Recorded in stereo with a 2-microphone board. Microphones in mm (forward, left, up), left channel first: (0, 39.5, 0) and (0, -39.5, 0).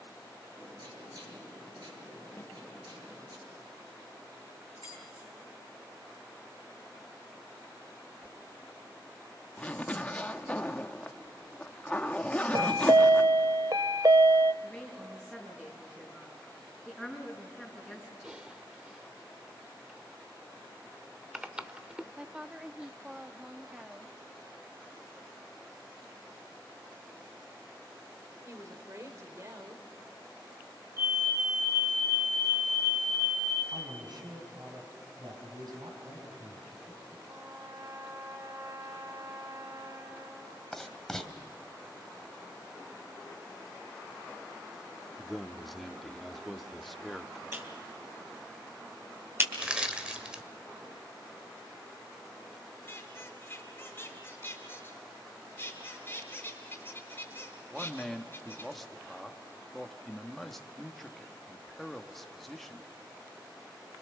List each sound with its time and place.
0.6 s knocking: 60° right (ahead or behind), 8.5 m
2.4 s a snare drum: 30° left (ahead or behind), 1.2 m
4.8 s keys jangling: 85° right, 9 m
8.2 s a whoosh: centre (ahead or behind), 5.5 m
9.6 s a zipper: 15° left (ahead or behind), 0.8 m
12.5 s a chime: 55° right (ahead or behind), 0.5 m
14.6 s a woman speaking: 5° right (ahead or behind), 6 m
18.2 s typing on a keyboard: 10° right (ahead or behind), 0.8 m
22.2 s a woman speaking: 10° right (ahead or behind), 0.7 m
28.4 s a woman speaking: 40° right (ahead or behind), 2.5 m
31.0 s a fire alarm: 45° right (ahead or behind), 7 m
33.7 s a man speaking: 60° right (ahead or behind), 5 m
37.3 s a trumpet: 40° right (ahead or behind), 1.9 m
40.7 s writing: 5° left (ahead or behind), 1.7 m
45.2 s a man speaking: centre (ahead or behind), 1.0 m
47.5 s a clap: 30° right (ahead or behind), 3 m
49.5 s crushing: 10° right (ahead or behind), 1.5 m
52.9 s a squeak: 25° left (ahead or behind), 4 m
57.7 s a man speaking: centre (ahead or behind), 1.2 m